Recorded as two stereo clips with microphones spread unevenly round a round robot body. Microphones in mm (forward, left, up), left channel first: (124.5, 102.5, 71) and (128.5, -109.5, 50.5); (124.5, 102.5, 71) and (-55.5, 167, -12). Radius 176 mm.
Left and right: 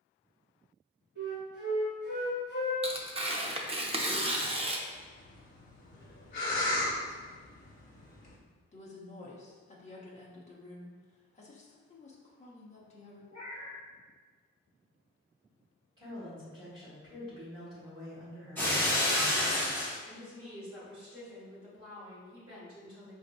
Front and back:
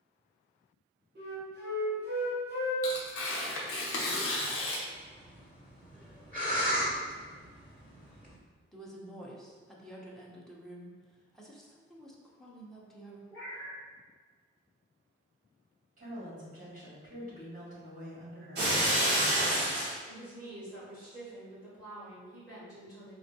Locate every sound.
1.1 s a flute: 155° right, 2.0 m
2.8 s tearing paper: 35° right, 0.7 m
4.9 s breathing: 90° left, 1.7 m
8.7 s a woman speaking: 120° left, 0.7 m
13.3 s a cat meowing: 150° right, 1.8 m
16.0 s a woman speaking: 160° right, 1.8 m
18.6 s breaking glass: 175° left, 1.2 m
20.1 s a woman speaking: 140° right, 1.8 m